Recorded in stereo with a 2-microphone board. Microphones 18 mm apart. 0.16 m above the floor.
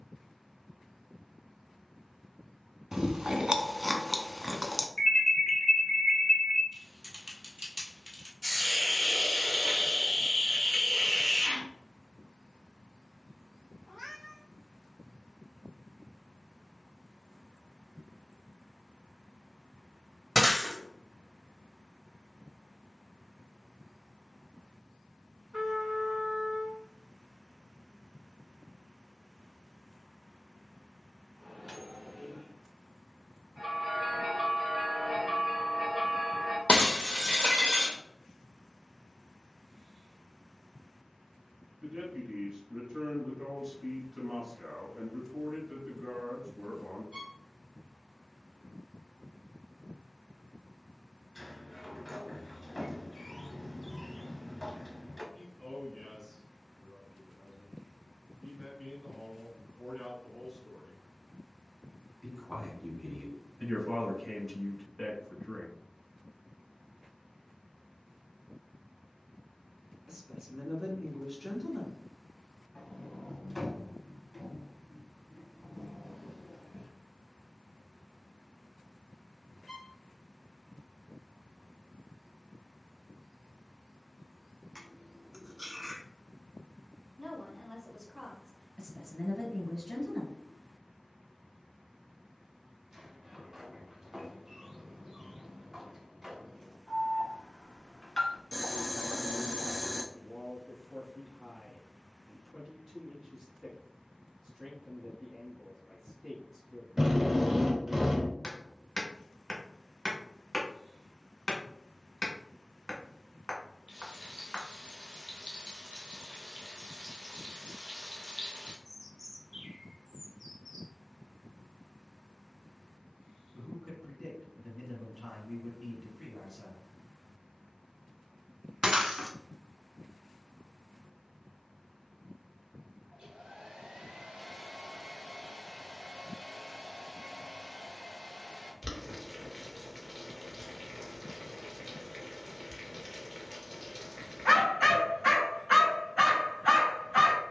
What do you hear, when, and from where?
2.9 s chewing: 35° right (ahead or behind), 0.5 m
5.0 s an alarm: 35° left (ahead or behind), 0.9 m
6.7 s typing on a keyboard: 40° right (ahead or behind), 1.0 m
8.4 s a hiss: 10° left (ahead or behind), 1.6 m
13.9 s a cat meowing: 40° right (ahead or behind), 0.9 m
20.4 s breaking glass: 20° right (ahead or behind), 1.2 m
25.5 s a trumpet: 50° right (ahead or behind), 1.9 m
31.4 s a microwave: 45° right (ahead or behind), 1.6 m
33.6 s a bell: 60° right (ahead or behind), 1.8 m
36.7 s breaking glass: 80° left, 1.0 m
41.8 s a man speaking: 40° right (ahead or behind), 2.0 m
47.1 s a violin: 65° right (ahead or behind), 1.6 m
51.4 s a sliding door: 5° right (ahead or behind), 0.7 m
55.3 s a man speaking: 25° right (ahead or behind), 1.4 m
62.2 s a man speaking: 20° right (ahead or behind), 1.6 m
63.6 s a man speaking: 35° left (ahead or behind), 1.8 m
70.1 s a woman speaking: 35° right (ahead or behind), 1.6 m
72.8 s a sliding door: 20° left (ahead or behind), 1.2 m
79.7 s a violin: 45° left (ahead or behind), 1.9 m
84.8 s cutlery clinking: 35° right (ahead or behind), 0.7 m
87.2 s a woman speaking: 20° right (ahead or behind), 1.2 m
88.8 s a woman speaking: 50° left (ahead or behind), 1.9 m
92.9 s a sliding door: 25° right (ahead or behind), 0.9 m
96.9 s an alarm: 50° left (ahead or behind), 1.5 m
98.5 s boiling: 40° left (ahead or behind), 1.5 m
100.1 s a man speaking: 15° right (ahead or behind), 1.2 m
107.0 s a drill: 20° right (ahead or behind), 0.7 m
108.4 s hammering: 35° left (ahead or behind), 1.3 m
113.9 s frying: 75° right (ahead or behind), 1.1 m
118.8 s a bird: 55° right (ahead or behind), 2 m
123.5 s a man speaking: 5° right (ahead or behind), 1.7 m
128.8 s breaking glass: 35° right (ahead or behind), 0.7 m
133.1 s a hair dryer: 65° right (ahead or behind), 1.3 m
138.8 s boiling: 10° right (ahead or behind), 1.2 m
144.4 s a dog barking: 10° left (ahead or behind), 0.6 m